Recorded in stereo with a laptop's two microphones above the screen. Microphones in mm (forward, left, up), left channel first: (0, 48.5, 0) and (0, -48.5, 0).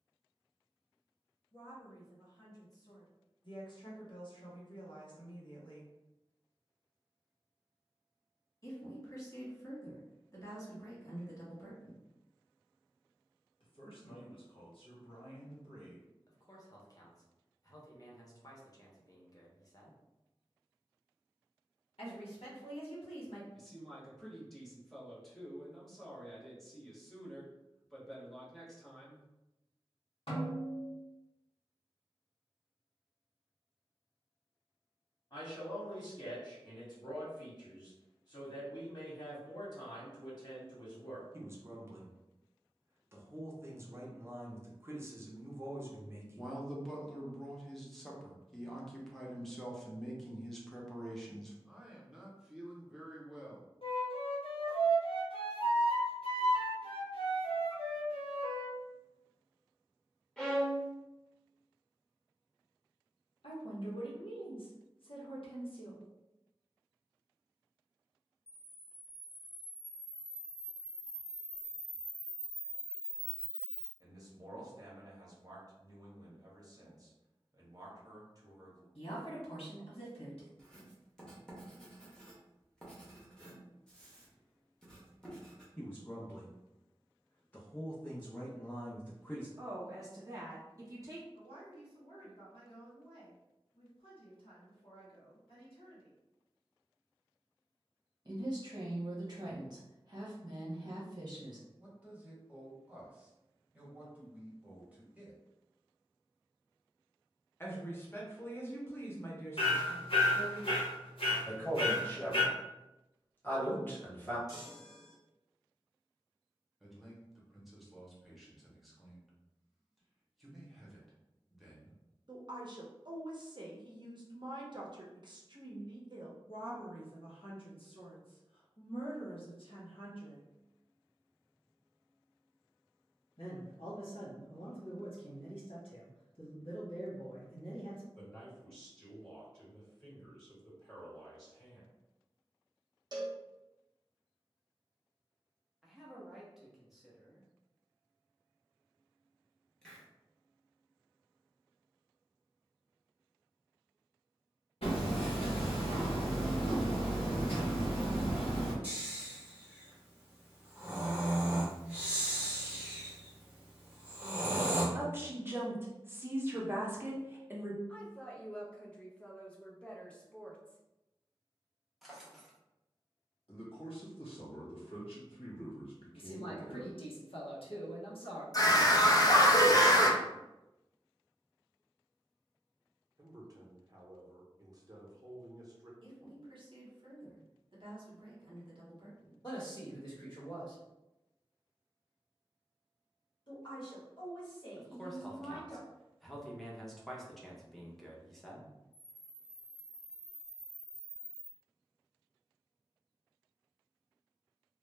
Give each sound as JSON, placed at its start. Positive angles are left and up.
{"t": 1.5, "sound": "a woman speaking", "side_deg": 40, "distance_m": 0.8}
{"t": 3.4, "sound": "a woman speaking", "side_deg": 55, "distance_m": 1.0}
{"t": 8.6, "sound": "a woman speaking", "side_deg": 30, "distance_m": 1.3}
{"t": 13.6, "sound": "a man speaking", "side_deg": 65, "distance_m": 1.3}
{"t": 16.3, "sound": "a man speaking", "side_deg": 35, "distance_m": 0.6}
{"t": 22.0, "sound": "a woman speaking", "side_deg": 75, "distance_m": 1.1}
{"t": 23.5, "sound": "a man speaking", "side_deg": 5, "distance_m": 1.1}
{"t": 30.3, "sound": "a snare drum", "side_deg": 75, "distance_m": 1.2}
{"t": 35.3, "sound": "a man speaking", "side_deg": 40, "distance_m": 1.3}
{"t": 41.3, "sound": "a man speaking", "side_deg": -25, "distance_m": 0.5}
{"t": 46.4, "sound": "a man speaking", "side_deg": 5, "distance_m": 0.7}
{"t": 51.6, "sound": "a man speaking", "side_deg": -10, "distance_m": 0.6}
{"t": 53.8, "sound": "a flute", "side_deg": 70, "distance_m": 0.6}
{"t": 60.4, "sound": "a violin", "side_deg": 10, "distance_m": 0.9}
{"t": 63.4, "sound": "a woman speaking", "side_deg": 65, "distance_m": 0.9}
{"t": 68.5, "sound": "a camera shutter", "side_deg": 80, "distance_m": 0.5}
{"t": 74.0, "sound": "a man speaking", "side_deg": -40, "distance_m": 0.9}
{"t": 79.0, "sound": "a woman speaking", "side_deg": 80, "distance_m": 1.3}
{"t": 80.6, "sound": "writing", "side_deg": 10, "distance_m": 0.6}
{"t": 85.8, "sound": "a man speaking", "side_deg": 20, "distance_m": 0.5}
{"t": 89.6, "sound": "a woman speaking", "side_deg": -35, "distance_m": 0.6}
{"t": 91.3, "sound": "a woman speaking", "side_deg": 70, "distance_m": 1.1}
{"t": 98.2, "sound": "a woman speaking", "side_deg": -45, "distance_m": 1.1}
{"t": 101.8, "sound": "a man speaking", "side_deg": -15, "distance_m": 1.0}
{"t": 107.6, "sound": "a woman speaking", "side_deg": 25, "distance_m": 0.6}
{"t": 109.6, "sound": "hammering", "side_deg": 65, "distance_m": 0.8}
{"t": 111.4, "sound": "a man speaking", "side_deg": 20, "distance_m": 0.9}
{"t": 114.5, "sound": "a chime", "side_deg": 40, "distance_m": 0.9}
{"t": 116.8, "sound": "a man speaking", "side_deg": 0, "distance_m": 0.6}
{"t": 122.3, "sound": "a woman speaking", "side_deg": -50, "distance_m": 0.5}
{"t": 126.5, "sound": "a woman speaking", "side_deg": 65, "distance_m": 0.8}
{"t": 133.4, "sound": "a man speaking", "side_deg": 70, "distance_m": 1.3}
{"t": 138.2, "sound": "a man speaking", "side_deg": 30, "distance_m": 1.2}
{"t": 143.1, "sound": "a cowbell", "side_deg": -45, "distance_m": 0.6}
{"t": 145.8, "sound": "a man speaking", "side_deg": -5, "distance_m": 0.7}
{"t": 149.8, "sound": "a hiss", "side_deg": 10, "distance_m": 0.7}
{"t": 154.8, "sound": "hammering", "side_deg": 75, "distance_m": 1.0}
{"t": 158.8, "sound": "snoring", "side_deg": -15, "distance_m": 0.6}
{"t": 164.9, "sound": "a woman speaking", "side_deg": -25, "distance_m": 0.7}
{"t": 167.9, "sound": "a woman speaking", "side_deg": 10, "distance_m": 0.8}
{"t": 172.0, "sound": "a drawer", "side_deg": 0, "distance_m": 0.6}
{"t": 173.5, "sound": "a man speaking", "side_deg": 75, "distance_m": 1.2}
{"t": 176.2, "sound": "a man speaking", "side_deg": 70, "distance_m": 0.7}
{"t": 178.5, "sound": "a scream", "side_deg": 40, "distance_m": 0.6}
{"t": 183.2, "sound": "a man speaking", "side_deg": -40, "distance_m": 0.8}
{"t": 186.0, "sound": "a woman speaking", "side_deg": -55, "distance_m": 1.0}
{"t": 189.4, "sound": "a man speaking", "side_deg": 40, "distance_m": 1.0}
{"t": 193.5, "sound": "a woman speaking", "side_deg": 50, "distance_m": 1.1}
{"t": 194.8, "sound": "a man speaking", "side_deg": 0, "distance_m": 0.7}
{"t": 198.9, "sound": "a camera shutter", "side_deg": 10, "distance_m": 0.9}